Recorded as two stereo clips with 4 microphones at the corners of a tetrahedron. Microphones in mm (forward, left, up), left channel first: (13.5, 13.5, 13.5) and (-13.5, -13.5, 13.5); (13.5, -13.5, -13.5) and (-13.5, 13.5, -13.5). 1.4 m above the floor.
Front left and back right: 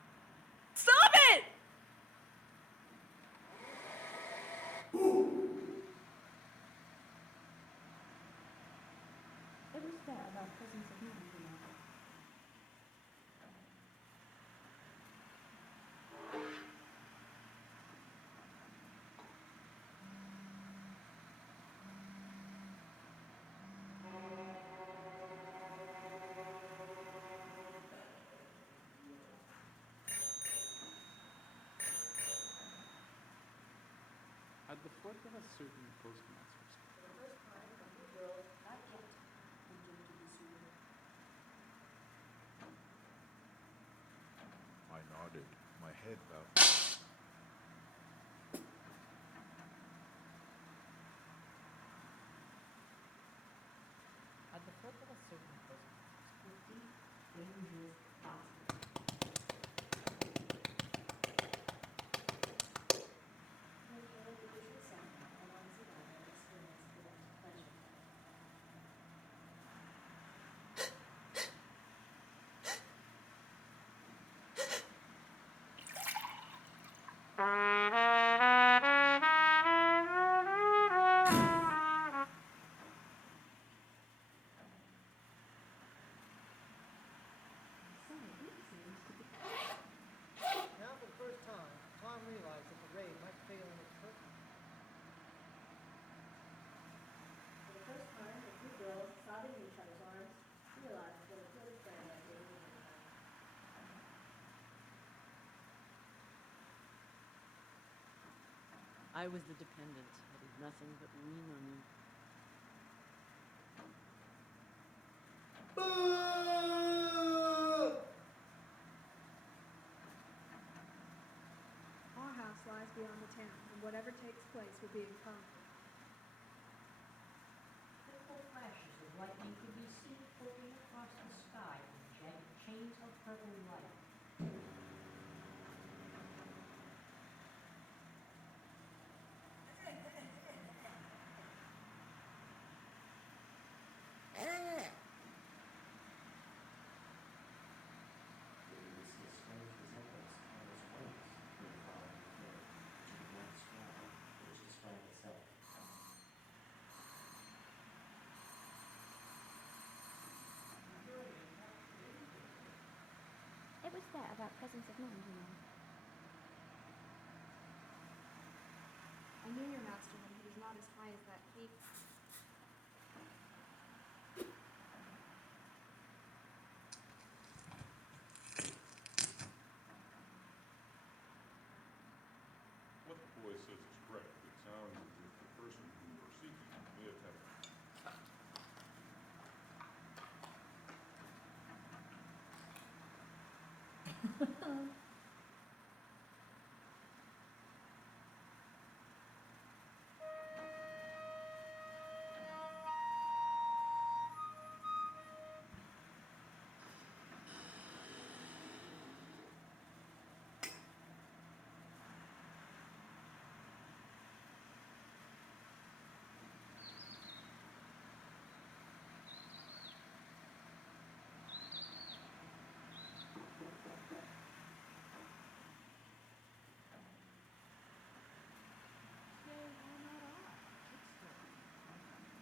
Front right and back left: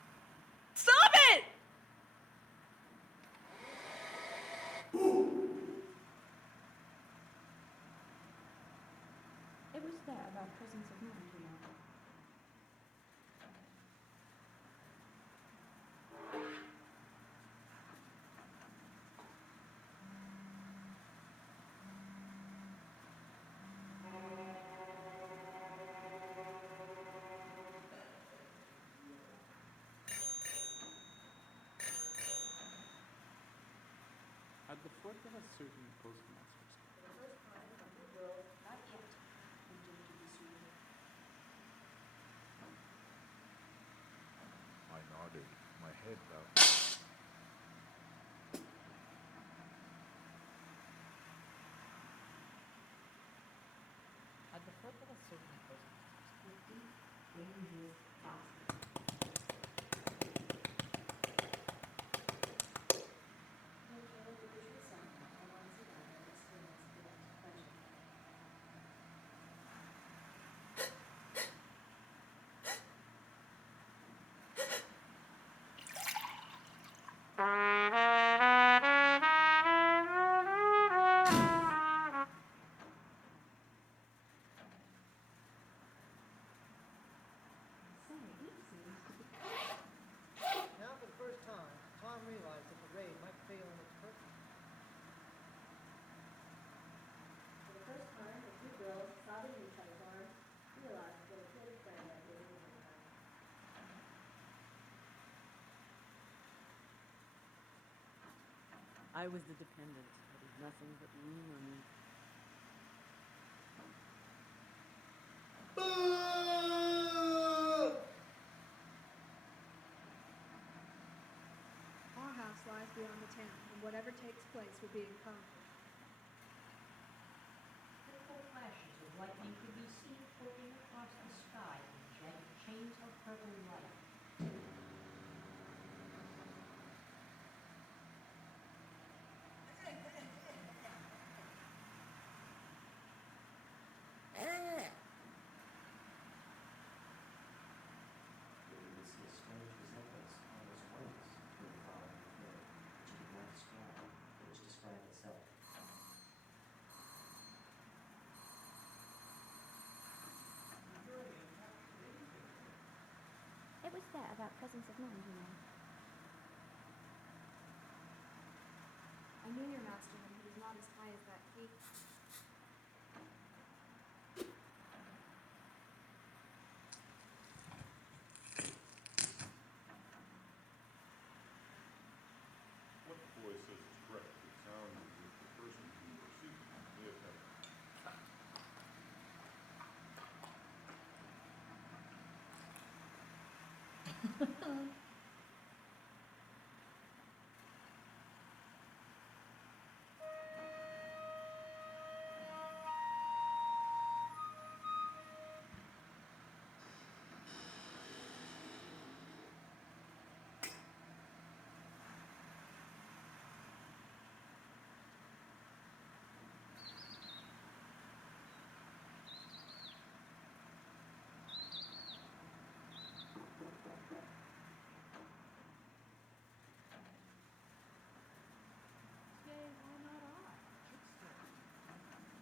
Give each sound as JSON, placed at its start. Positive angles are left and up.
{"t": 0.8, "sound": "a shout", "azimuth_deg": -165, "distance_m": 0.7}
{"t": 3.2, "sound": "a hair dryer", "azimuth_deg": 50, "distance_m": 1.7}
{"t": 4.9, "sound": "a shout", "azimuth_deg": 20, "distance_m": 1.5}
{"t": 9.7, "sound": "a woman speaking", "azimuth_deg": 35, "distance_m": 2.5}
{"t": 16.1, "sound": "dishes clattering", "azimuth_deg": 160, "distance_m": 0.9}
{"t": 20.0, "sound": "a phone buzzing", "azimuth_deg": 175, "distance_m": 7.5}
{"t": 24.0, "sound": "a violin", "azimuth_deg": -175, "distance_m": 6.5}
{"t": 27.9, "sound": "a bicycle bell", "azimuth_deg": 20, "distance_m": 4.0}
{"t": 34.7, "sound": "a man speaking", "azimuth_deg": -10, "distance_m": 1.1}
{"t": 37.0, "sound": "a woman speaking", "azimuth_deg": 140, "distance_m": 7.5}
{"t": 38.6, "sound": "a woman speaking", "azimuth_deg": 25, "distance_m": 4.0}
{"t": 44.9, "sound": "a man speaking", "azimuth_deg": 135, "distance_m": 0.6}
{"t": 46.6, "sound": "breaking glass", "azimuth_deg": -95, "distance_m": 1.2}
{"t": 48.5, "sound": "a snare drum", "azimuth_deg": -150, "distance_m": 0.6}
{"t": 54.5, "sound": "a man speaking", "azimuth_deg": -100, "distance_m": 1.5}
{"t": 56.4, "sound": "a woman speaking", "azimuth_deg": 70, "distance_m": 8.5}
{"t": 58.7, "sound": "a clap", "azimuth_deg": -20, "distance_m": 0.9}
{"t": 63.9, "sound": "a woman speaking", "azimuth_deg": 90, "distance_m": 9.5}
{"t": 70.8, "sound": "breathing", "azimuth_deg": -65, "distance_m": 1.2}
{"t": 75.8, "sound": "a splash", "azimuth_deg": -150, "distance_m": 1.4}
{"t": 77.4, "sound": "a trumpet", "azimuth_deg": 70, "distance_m": 0.5}
{"t": 81.2, "sound": "a camera shutter", "azimuth_deg": -155, "distance_m": 3.5}
{"t": 87.8, "sound": "a woman speaking", "azimuth_deg": 170, "distance_m": 2.5}
{"t": 89.3, "sound": "a zipper", "azimuth_deg": 10, "distance_m": 1.5}
{"t": 90.8, "sound": "a man speaking", "azimuth_deg": 10, "distance_m": 1.9}
{"t": 97.7, "sound": "a woman speaking", "azimuth_deg": 135, "distance_m": 4.5}
{"t": 109.1, "sound": "a woman speaking", "azimuth_deg": 150, "distance_m": 0.6}
{"t": 115.8, "sound": "a scream", "azimuth_deg": 35, "distance_m": 5.0}
{"t": 122.2, "sound": "a woman speaking", "azimuth_deg": 40, "distance_m": 2.0}
{"t": 128.1, "sound": "a man speaking", "azimuth_deg": 70, "distance_m": 9.5}
{"t": 134.4, "sound": "a microwave", "azimuth_deg": -135, "distance_m": 0.9}
{"t": 139.7, "sound": "laughter", "azimuth_deg": -150, "distance_m": 4.5}
{"t": 144.3, "sound": "a squeak", "azimuth_deg": 170, "distance_m": 0.8}
{"t": 148.7, "sound": "a man speaking", "azimuth_deg": 60, "distance_m": 8.0}
{"t": 155.6, "sound": "a doorbell", "azimuth_deg": 100, "distance_m": 7.5}
{"t": 160.8, "sound": "a man speaking", "azimuth_deg": 75, "distance_m": 8.0}
{"t": 163.8, "sound": "a woman speaking", "azimuth_deg": 95, "distance_m": 0.8}
{"t": 169.4, "sound": "a woman speaking", "azimuth_deg": 165, "distance_m": 2.5}
{"t": 171.8, "sound": "writing", "azimuth_deg": 30, "distance_m": 3.0}
{"t": 174.4, "sound": "a whoosh", "azimuth_deg": 30, "distance_m": 0.7}
{"t": 176.9, "sound": "tearing paper", "azimuth_deg": 165, "distance_m": 1.6}
{"t": 183.1, "sound": "a man speaking", "azimuth_deg": 110, "distance_m": 2.5}
{"t": 187.6, "sound": "footsteps", "azimuth_deg": 140, "distance_m": 1.9}
{"t": 194.1, "sound": "a giggle", "azimuth_deg": -155, "distance_m": 2.0}
{"t": 200.2, "sound": "a flute", "azimuth_deg": 165, "distance_m": 1.4}
{"t": 205.7, "sound": "a squeak", "azimuth_deg": -100, "distance_m": 2.0}
{"t": 210.6, "sound": "breaking glass", "azimuth_deg": 155, "distance_m": 4.0}
{"t": 216.8, "sound": "a bird", "azimuth_deg": -160, "distance_m": 3.5}
{"t": 223.3, "sound": "knocking", "azimuth_deg": 165, "distance_m": 8.5}
{"t": 229.3, "sound": "a woman speaking", "azimuth_deg": 85, "distance_m": 1.6}